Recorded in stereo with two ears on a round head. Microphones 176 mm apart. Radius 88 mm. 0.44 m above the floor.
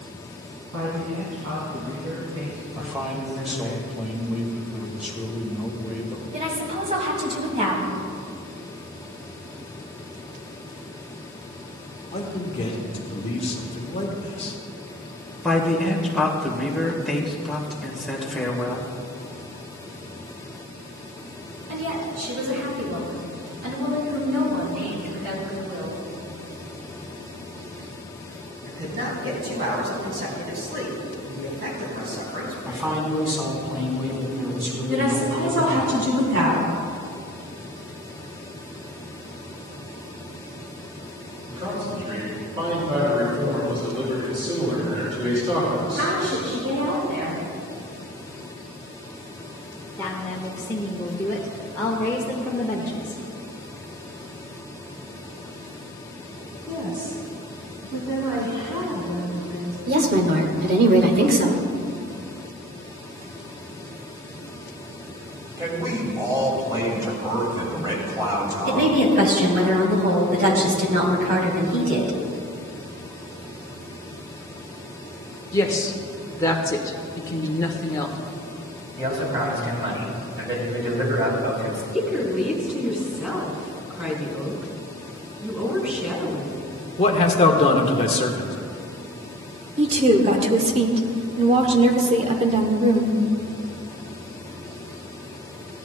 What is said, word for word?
By the edge of the reader takes a fine salt plainly before this really no way though. Then I suppose I'll have to do it now. What could get you to believe something like this? By the edge of the river they stopped and said farewell. And yet she was a happy woman, and a woman whom no one named without goodwill. I could not get two hours of consecutive sleep. The effect of my sufferings. I find you saw plainly that there was really Then I suppose I'll have to do it now. Across the street, fine battery four was delivered to Silver to a stockhouse. How should she get out there? That magic singing will do it. I'll raise them from the benches. Yes. But then I have one. Yes, my lord. At any rate, I think so. Can we all claim to Earth in the red clouds? It may be a question whether, on the whole, the Duchess did not work harder than he did. Yes, that's it. He can do nothing else. He also promised him money, and that he would deliver out about him. Speak your leads to yourself, cried the oak. You overshadow him. What hast thou done unto thy servant? He too got to his feet and walked nervously up and down the room.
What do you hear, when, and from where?
0.7 s a man speaking: 80° right, 3.5 m; by 3.7 s 50° right (ahead or behind), 3 m
2.7 s a man speaking: 5° right (ahead or behind), 2 m
6.3 s a woman speaking: 30° right (ahead or behind), 2.5 m
12.1 s a man speaking: 30° left (ahead or behind), 1.4 m
15.4 s a man speaking: centre (ahead or behind), 1.9 m
21.7 s a woman speaking: 80° right, 4.5 m
28.7 s a man speaking: 50° right (ahead or behind), 3.5 m
32.6 s a man speaking: 10° right (ahead or behind), 4.5 m
34.9 s a woman speaking: 65° right (ahead or behind), 3.5 m
41.5 s a man speaking: 25° right (ahead or behind), 5 m
46.0 s a woman speaking: 55° right (ahead or behind), 2.0 m
50.0 s a woman speaking: 15° left (ahead or behind), 1.0 m
56.7 s a woman speaking: 20° right (ahead or behind), 3.5 m
59.9 s a woman speaking: 45° right (ahead or behind), 1.2 m
65.6 s a man speaking: 15° right (ahead or behind), 2.5 m
68.7 s a woman speaking: 45° right (ahead or behind), 2.5 m
75.5 s a woman speaking: 15° left (ahead or behind), 1.1 m
79.0 s a man speaking: 25° right (ahead or behind), 3.5 m
81.9 s a woman speaking: 10° right (ahead or behind), 4 m
87.0 s a man speaking: 30° left (ahead or behind), 0.9 m
89.8 s a woman speaking: 30° right (ahead or behind), 0.8 m